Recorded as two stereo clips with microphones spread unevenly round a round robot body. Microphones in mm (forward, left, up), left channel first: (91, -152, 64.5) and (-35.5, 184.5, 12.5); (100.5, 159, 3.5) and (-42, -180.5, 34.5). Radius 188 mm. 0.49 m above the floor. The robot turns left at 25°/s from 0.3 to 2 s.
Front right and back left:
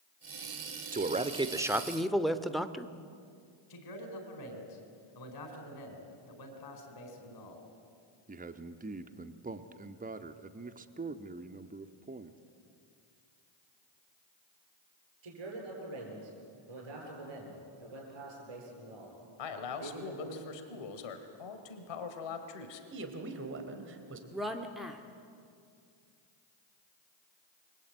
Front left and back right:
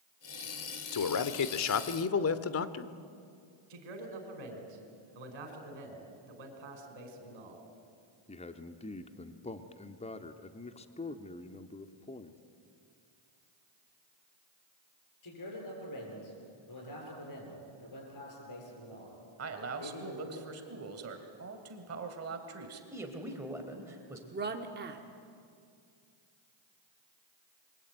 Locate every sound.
0.9 s a man speaking: 55° left, 1.2 m; by 2.9 s 25° left, 1.2 m
3.7 s a man speaking: 105° right, 4.5 m
8.3 s a man speaking: 115° left, 1.1 m
15.2 s a man speaking: 110° left, 8.5 m
19.4 s a man speaking: 60° right, 2.5 m
22.9 s a man speaking: 165° left, 3 m
24.3 s a woman speaking: 170° right, 1.4 m